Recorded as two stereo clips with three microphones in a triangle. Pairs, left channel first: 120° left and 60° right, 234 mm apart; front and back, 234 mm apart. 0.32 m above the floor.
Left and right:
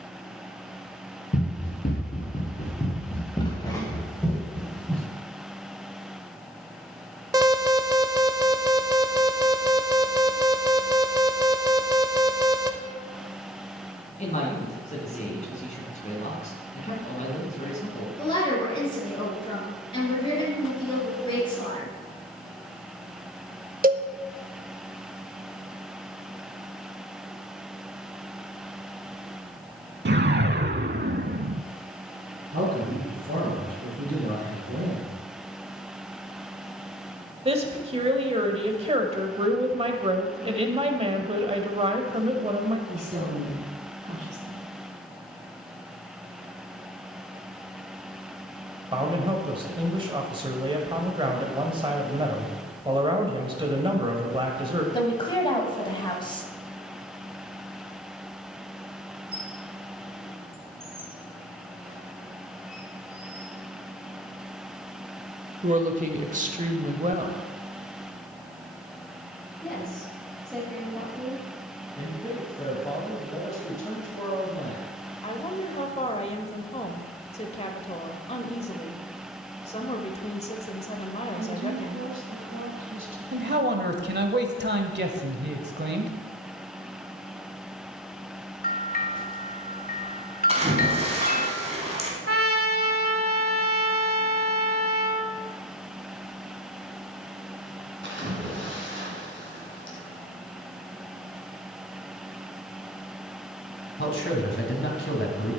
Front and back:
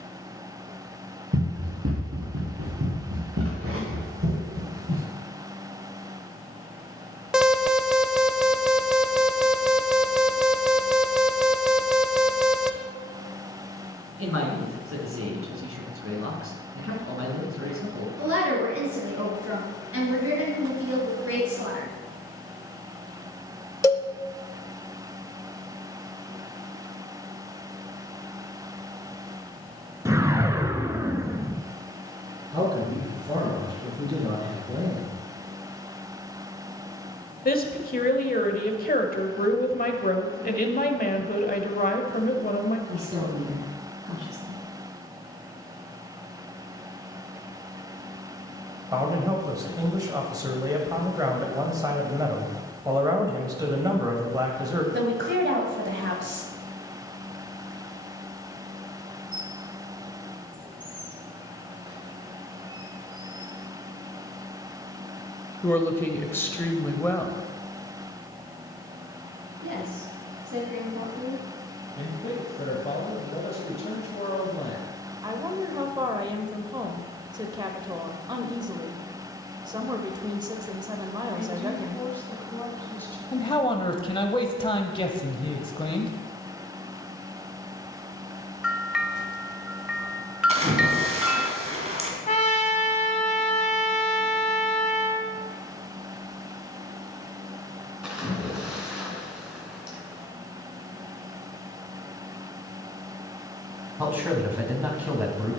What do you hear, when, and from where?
1.3 s running footsteps: 155° left, 2.5 m; by 5.1 s 155° right, 4.5 m
7.3 s an alarm: 100° right, 0.7 m
14.2 s a man speaking: straight behind, 3 m
18.2 s a woman speaking: 170° right, 4 m
23.8 s a cowbell: 70° right, 0.6 m
30.1 s a whoosh: 105° right, 0.5 m
32.5 s a man speaking: 110° right, 4.5 m
37.5 s a woman speaking: 15° right, 1.1 m
42.9 s a woman speaking: 120° right, 3.5 m
48.9 s a man speaking: 115° right, 1.7 m
54.9 s a woman speaking: 175° right, 2 m
59.3 s a squeak: 110° right, 5 m
65.6 s a woman speaking: 70° right, 1.1 m
69.6 s a woman speaking: 150° right, 5.5 m
72.0 s a man speaking: 50° left, 2 m
75.2 s a woman speaking: 130° left, 1.2 m
81.4 s a woman speaking: 80° right, 2.5 m
83.3 s a man speaking: 60° right, 1.2 m
88.6 s a bell: 95° left, 0.6 m
90.5 s a splash: 120° right, 2 m
92.3 s a trumpet: 55° right, 1.2 m
98.0 s a splash: 95° right, 2.5 m
104.0 s a man speaking: 100° left, 2 m